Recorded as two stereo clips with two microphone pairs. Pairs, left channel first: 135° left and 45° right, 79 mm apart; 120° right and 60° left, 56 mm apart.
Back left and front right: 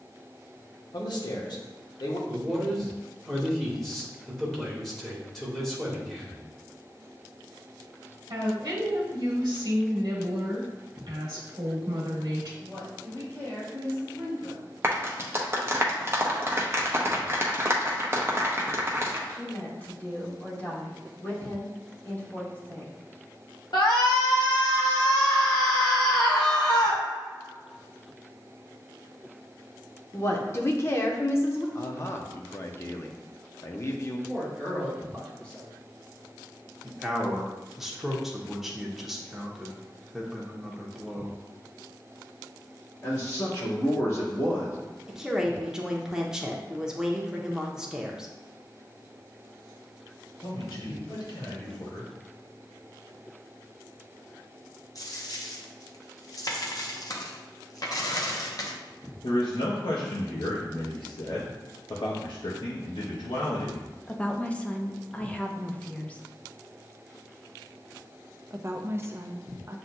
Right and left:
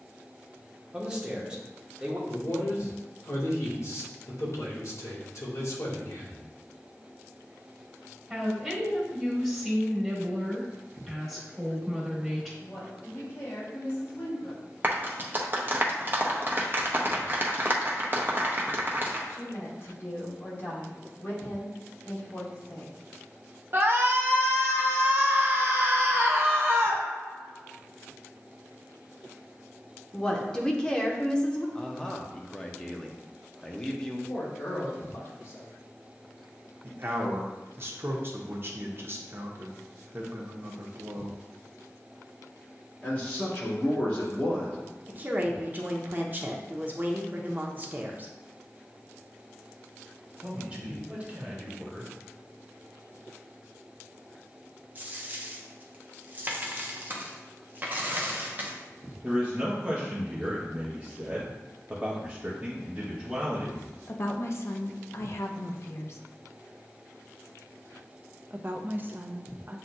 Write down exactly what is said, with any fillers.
On the stairs, they were the waters are the heats that the plagues take till they sweat again. Have any of you seen Nibbler? Asked Old Mother Nature. What do we care for Missus Winthrop? She meant to do or die with him and for his sake. Ah! What do we care for Missus Winthrop? Aha, he cried gaily. I leave you. Poor girl, he thought to himself. The hour, the strokes of which he had just counted, had been another blow. And such a roar as it was. The curate rejoined Planchette, who was waiting for him on the stairs. Oh, gee, what can I do for her? There is no question here, it may be said, about restricting individuality. About my son, I have no fears. About my son, I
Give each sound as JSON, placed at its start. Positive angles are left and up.
{"t": 0.9, "sound": "a man speaking", "azimuth_deg": 130, "distance_m": 0.9}
{"t": 2.3, "sound": "a man speaking", "azimuth_deg": -140, "distance_m": 1.4}
{"t": 8.3, "sound": "a woman speaking", "azimuth_deg": -20, "distance_m": 1.3}
{"t": 12.6, "sound": "a woman speaking", "azimuth_deg": -165, "distance_m": 2.0}
{"t": 14.8, "sound": "a clap", "azimuth_deg": 5, "distance_m": 0.7}
{"t": 19.3, "sound": "a woman speaking", "azimuth_deg": -165, "distance_m": 1.5}
{"t": 23.7, "sound": "a shout", "azimuth_deg": 105, "distance_m": 1.1}
{"t": 30.1, "sound": "a woman speaking", "azimuth_deg": 170, "distance_m": 0.7}
{"t": 31.8, "sound": "a man speaking", "azimuth_deg": 165, "distance_m": 0.6}
{"t": 34.3, "sound": "a man speaking", "azimuth_deg": -150, "distance_m": 2.0}
{"t": 36.8, "sound": "a man speaking", "azimuth_deg": 35, "distance_m": 0.8}
{"t": 43.0, "sound": "a man speaking", "azimuth_deg": -175, "distance_m": 2.0}
{"t": 45.1, "sound": "a woman speaking", "azimuth_deg": 25, "distance_m": 0.7}
{"t": 50.4, "sound": "a man speaking", "azimuth_deg": 125, "distance_m": 1.3}
{"t": 55.0, "sound": "a dropped coin", "azimuth_deg": 105, "distance_m": 0.6}
{"t": 59.2, "sound": "a man speaking", "azimuth_deg": 135, "distance_m": 0.8}
{"t": 64.1, "sound": "a woman speaking", "azimuth_deg": -155, "distance_m": 0.6}
{"t": 68.5, "sound": "a woman speaking", "azimuth_deg": 5, "distance_m": 0.5}